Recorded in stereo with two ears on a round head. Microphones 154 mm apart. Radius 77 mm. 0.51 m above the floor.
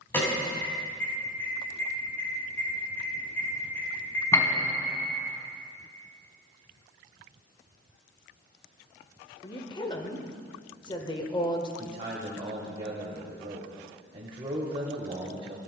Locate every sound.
0.1 s an alarm: 15° left (ahead or behind), 5 m
4.3 s a piano: 20° left (ahead or behind), 1.8 m
9.4 s a woman speaking: 25° left (ahead or behind), 1.5 m
11.8 s a man speaking: 30° right (ahead or behind), 1.9 m